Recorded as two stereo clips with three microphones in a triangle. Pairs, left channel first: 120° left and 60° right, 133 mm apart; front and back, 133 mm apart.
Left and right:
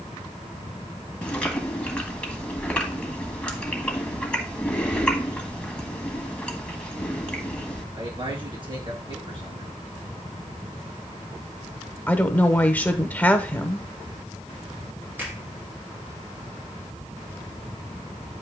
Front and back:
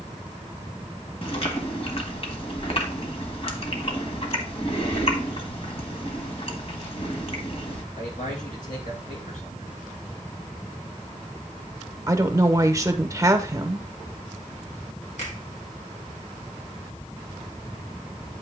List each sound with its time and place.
1.2 s chewing: 40° left, 1.6 m
7.9 s a man speaking: 10° right, 4.5 m
12.1 s a woman speaking: straight behind, 0.9 m
15.2 s a finger snap: 15° left, 3.5 m